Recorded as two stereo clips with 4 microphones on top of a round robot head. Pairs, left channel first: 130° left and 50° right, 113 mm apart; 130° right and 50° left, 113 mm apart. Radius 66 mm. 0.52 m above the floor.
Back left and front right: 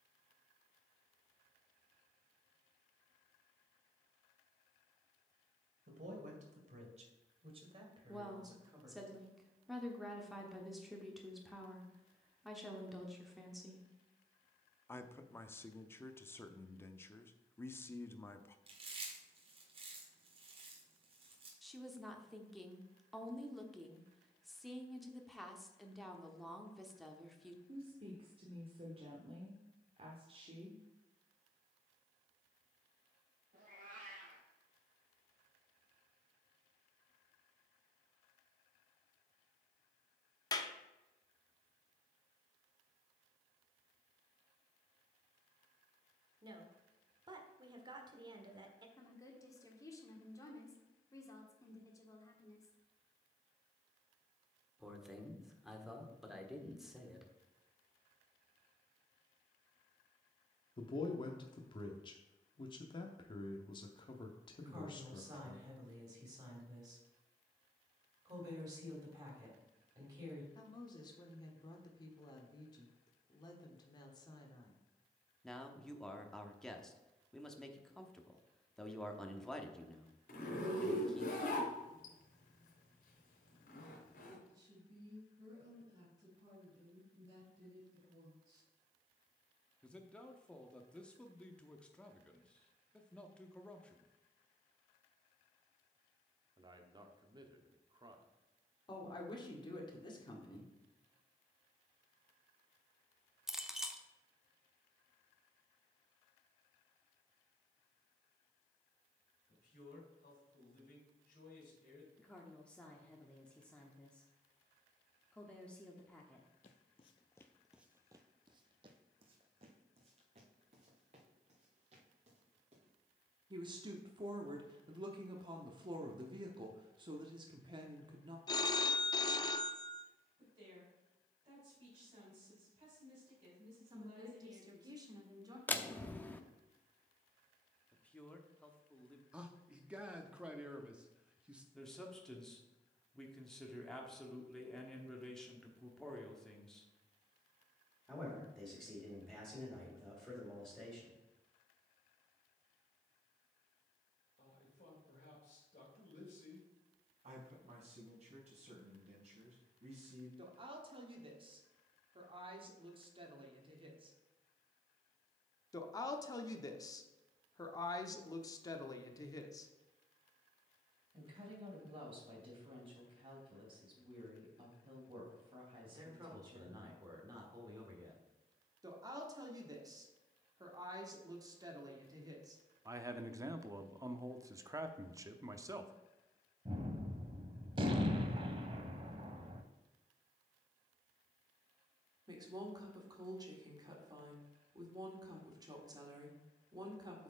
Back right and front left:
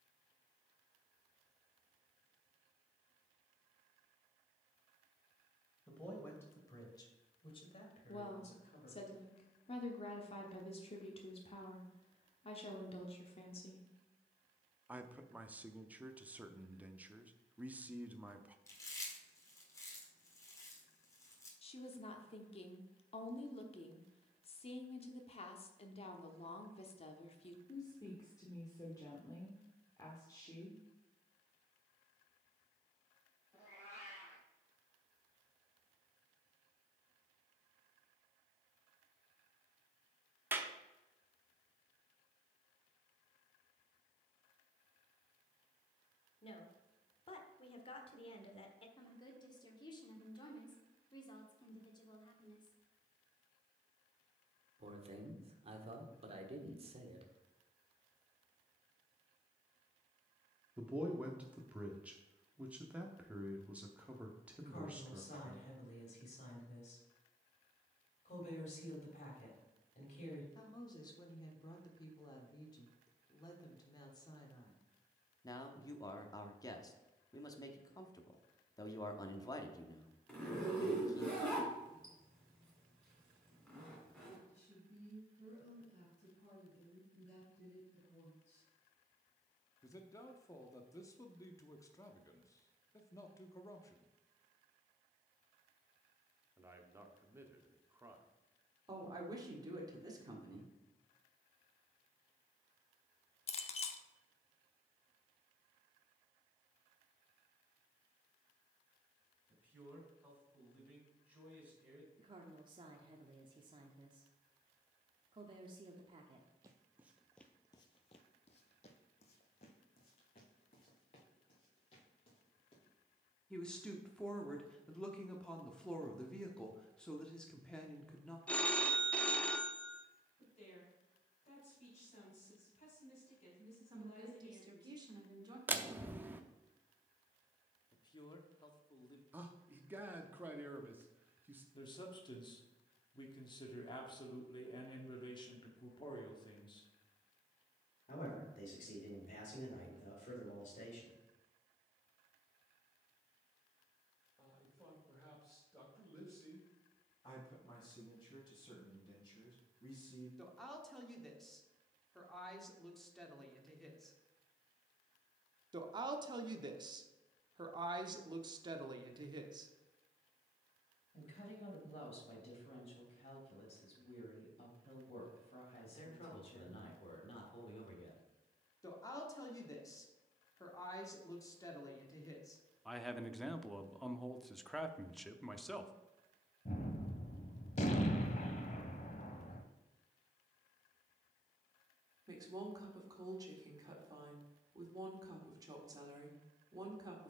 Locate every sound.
5.9 s a man speaking: 50° right, 2.5 m; by 9.1 s 115° right, 2.5 m
8.1 s a woman speaking: 135° right, 1.1 m
14.9 s a man speaking: 100° left, 0.6 m
18.7 s chewing: 70° right, 2.0 m
21.6 s a woman speaking: 140° right, 1.0 m
27.7 s a woman speaking: 75° right, 1.2 m
33.5 s a cat meowing: 60° right, 2.5 m
40.5 s a clap: 105° left, 0.9 m
46.4 s a woman speaking: 95° right, 1.3 m
49.0 s a woman speaking: 175° right, 1.6 m
54.8 s a man speaking: 40° left, 1.4 m
60.8 s a man speaking: 120° left, 0.8 m
64.6 s a woman speaking: 105° right, 3.5 m
70.5 s a woman speaking: straight behind, 1.2 m
75.4 s a man speaking: 145° right, 1.0 m
80.3 s a zipper: 145° left, 3 m
84.5 s a woman speaking: 110° right, 4 m
89.8 s a man speaking: 155° right, 0.7 m
96.6 s a man speaking: 15° right, 1.1 m
98.9 s a man speaking: 95° left, 1.9 m
103.5 s a clink: 135° right, 0.8 m
109.5 s a man speaking: 125° left, 3.5 m
112.2 s a woman speaking: 55° left, 0.9 m
116.6 s footsteps: 110° left, 0.7 m; by 122.9 s 90° right, 3.5 m
123.5 s a woman speaking: 50° right, 0.9 m
128.5 s a phone ringing: 155° left, 0.6 m
130.4 s a woman speaking: 100° right, 4 m
133.9 s a woman speaking: straight ahead, 1.7 m
135.7 s a door slam: 85° left, 0.7 m
137.9 s a man speaking: 155° right, 0.9 m
139.3 s a man speaking: 15° left, 0.7 m
141.7 s a man speaking: 145° right, 1.5 m
148.1 s a man speaking: 125° right, 2.5 m
154.4 s a man speaking: 140° left, 2.5 m
157.2 s a man speaking: 80° right, 4 m
160.4 s a woman speaking: 45° right, 1.5 m
165.7 s a woman speaking: 85° left, 0.9 m
171.1 s a woman speaking: 95° right, 3.5 m
175.8 s a man speaking: 100° right, 1.5 m
178.8 s a woman speaking: 85° right, 1.5 m
182.8 s a man speaking: 45° right, 0.7 m
186.7 s a gunshot: 100° right, 0.8 m
192.3 s a woman speaking: straight ahead, 1.8 m